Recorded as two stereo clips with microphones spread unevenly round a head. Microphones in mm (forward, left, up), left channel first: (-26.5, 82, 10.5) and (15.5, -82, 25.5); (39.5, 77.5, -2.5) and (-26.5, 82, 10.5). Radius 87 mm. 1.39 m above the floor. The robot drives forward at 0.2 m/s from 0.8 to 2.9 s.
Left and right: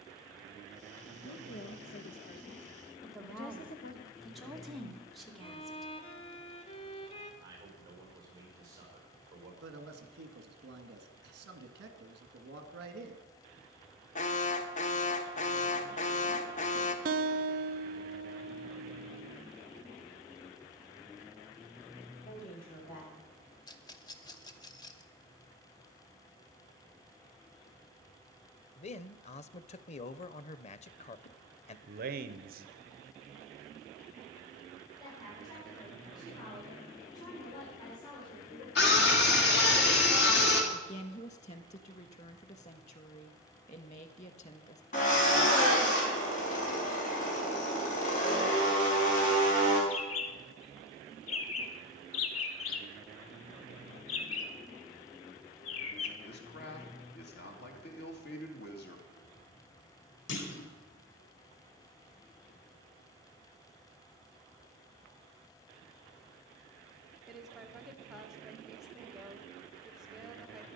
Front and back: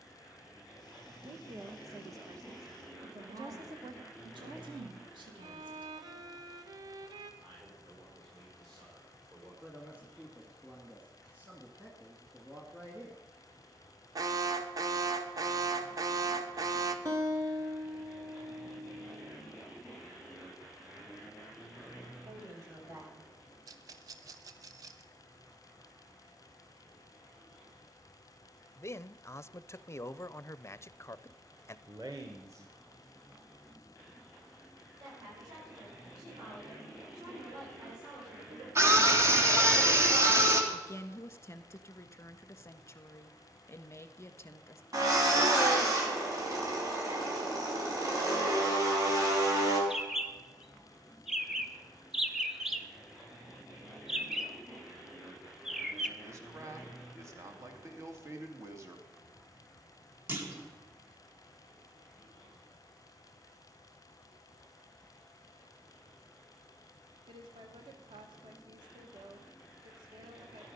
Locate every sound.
1.2 s a woman speaking: 140° left, 1.3 m; by 4.0 s 145° left, 1.6 m
3.0 s a woman speaking: 165° right, 2 m
5.4 s a violin: 165° left, 1.2 m
7.4 s a man speaking: 145° right, 5.5 m
9.6 s a man speaking: 105° right, 1.8 m
14.2 s an alarm: 145° left, 1.1 m
17.1 s a guitar: 115° right, 0.7 m
22.2 s a woman speaking: 145° left, 8 m
23.7 s a rattle: 175° left, 0.8 m
28.8 s a man speaking: 50° left, 0.6 m
31.9 s a man speaking: 110° right, 0.9 m
35.0 s a woman speaking: 175° left, 5 m
38.8 s a scream: 130° left, 3.5 m
40.7 s a woman speaking: 50° left, 1.2 m
44.9 s a drill: 150° left, 5 m
49.9 s a bird: 95° left, 1.3 m
56.2 s a man speaking: 135° left, 2.5 m
60.3 s a clunk: 125° left, 2.5 m
67.3 s a woman speaking: 165° right, 1.4 m